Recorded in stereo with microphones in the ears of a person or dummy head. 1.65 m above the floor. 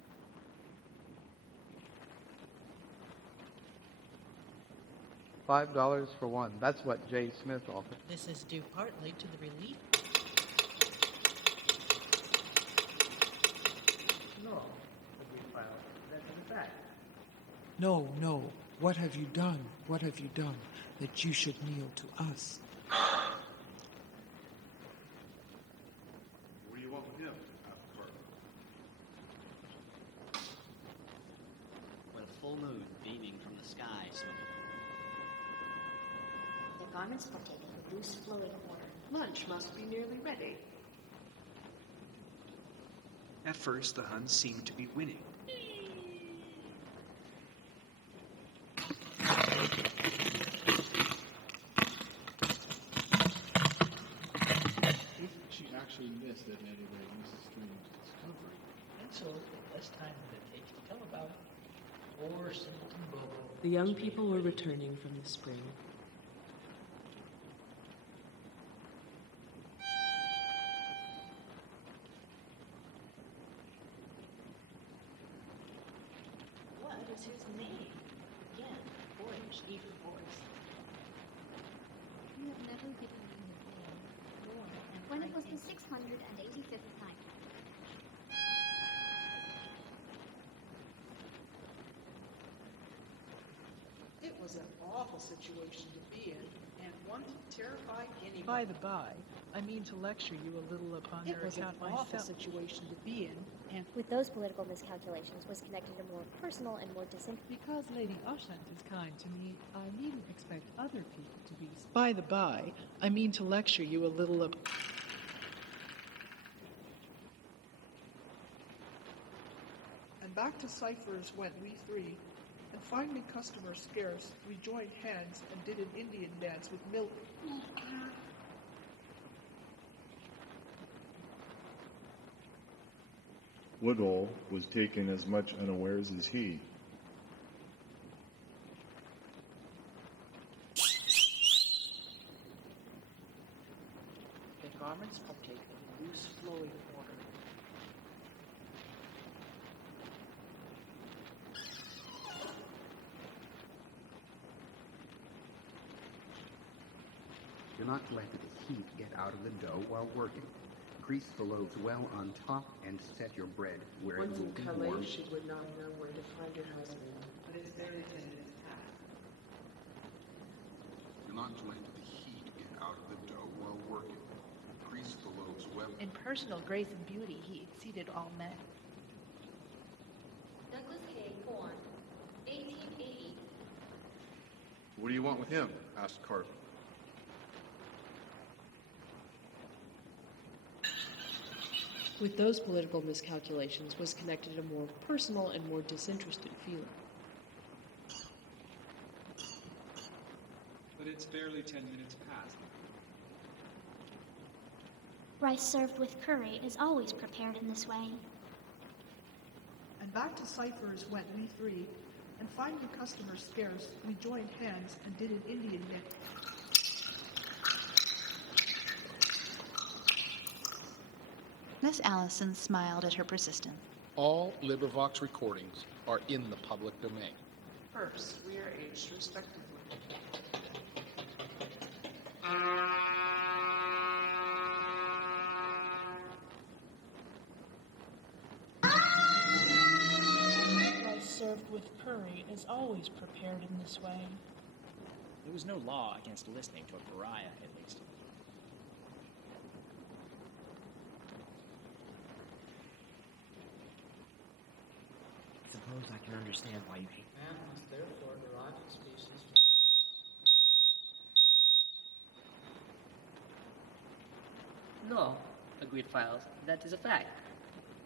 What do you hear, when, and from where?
5.5 s a man speaking: 5° left (ahead or behind), 0.5 m
8.1 s a woman speaking: 50° right (ahead or behind), 1.1 m
9.9 s ticking: 5° right (ahead or behind), 1.4 m
14.4 s a man speaking: 60° left (ahead or behind), 1.8 m
17.8 s a woman speaking: 35° left (ahead or behind), 0.6 m
22.9 s breathing: 10° right (ahead or behind), 1.4 m
26.6 s a man speaking: 55° left (ahead or behind), 3.5 m
30.3 s a snare drum: 55° right (ahead or behind), 2 m
32.1 s a man speaking: 70° left (ahead or behind), 1.2 m
34.1 s a flute: 55° left (ahead or behind), 5 m
36.8 s a woman speaking: 85° left, 4 m
39.1 s a woman speaking: 60° left (ahead or behind), 2.5 m
43.4 s a man speaking: 80° right, 1.5 m
45.5 s singing: 5° right (ahead or behind), 1.5 m
48.8 s tearing paper: 5° left (ahead or behind), 0.6 m
55.2 s a man speaking: 40° right (ahead or behind), 2 m
59.0 s a man speaking: centre (ahead or behind), 6.5 m
63.6 s a woman speaking: 60° left (ahead or behind), 0.9 m
69.8 s a violin: 60° right (ahead or behind), 4 m
76.8 s a woman speaking: 25° right (ahead or behind), 5 m
82.3 s a woman speaking: 40° left (ahead or behind), 1.5 m
85.1 s a woman speaking: 60° left (ahead or behind), 1.4 m
88.3 s a violin: 25° right (ahead or behind), 3 m
94.2 s a woman speaking: 65° left (ahead or behind), 4 m
98.5 s a woman speaking: 30° right (ahead or behind), 0.6 m
101.2 s a woman speaking: 40° right (ahead or behind), 1.6 m
104.0 s a woman speaking: 15° right (ahead or behind), 0.7 m
107.5 s a woman speaking: 30° left (ahead or behind), 0.5 m
112.0 s a woman speaking: 40° right (ahead or behind), 0.7 m
114.7 s a rattle: 60° left (ahead or behind), 3 m
120.2 s a woman speaking: 40° left (ahead or behind), 1.1 m
127.2 s a child speaking: 20° left (ahead or behind), 2 m
133.8 s a man speaking: 20° left (ahead or behind), 0.7 m
140.8 s a siren: 50° right (ahead or behind), 2 m; by 141.9 s 25° right (ahead or behind), 2.5 m
144.6 s a woman speaking: 10° right (ahead or behind), 3 m
151.5 s a cupboard door: 75° left (ahead or behind), 5 m
157.8 s a man speaking: 55° left (ahead or behind), 0.9 m
164.2 s a woman speaking: 75° left (ahead or behind), 4 m
167.5 s a man speaking: 50° left (ahead or behind), 5 m
171.3 s a man speaking: 45° right (ahead or behind), 4.5 m
176.0 s a woman speaking: centre (ahead or behind), 1.6 m
180.7 s a woman speaking: 60° left (ahead or behind), 7 m
185.0 s a man speaking: 60° right (ahead or behind), 1.4 m
190.8 s a bird: 5° left (ahead or behind), 3.5 m
192.2 s a woman speaking: 40° left (ahead or behind), 1.0 m
198.1 s a cough: 80° right, 1.7 m
201.0 s a man speaking: 55° right (ahead or behind), 2.5 m
205.4 s a woman speaking: 75° right (ahead or behind), 1.5 m
210.0 s a woman speaking: 70° left (ahead or behind), 1.6 m
216.1 s chewing: 85° left, 5 m
221.8 s a woman speaking: 85° right, 0.8 m
224.2 s a man speaking: 25° right (ahead or behind), 0.6 m
227.9 s a woman speaking: 25° right (ahead or behind), 4.5 m
229.9 s running footsteps: 20° left (ahead or behind), 3 m; by 232.3 s 35° left (ahead or behind), 3.5 m
232.4 s a trumpet: 60° left (ahead or behind), 9 m
238.8 s a siren: 60° left (ahead or behind), 2.5 m; by 240.9 s 75° left (ahead or behind), 4 m
241.0 s a woman speaking: 30° right (ahead or behind), 1.0 m
245.4 s a man speaking: 35° right (ahead or behind), 0.7 m
255.7 s a man speaking: 5° left (ahead or behind), 0.8 m
257.3 s a man speaking: 70° left (ahead or behind), 5.5 m
259.6 s a fire alarm: 25° right (ahead or behind), 1.7 m
265.0 s a man speaking: 75° right (ahead or behind), 1.1 m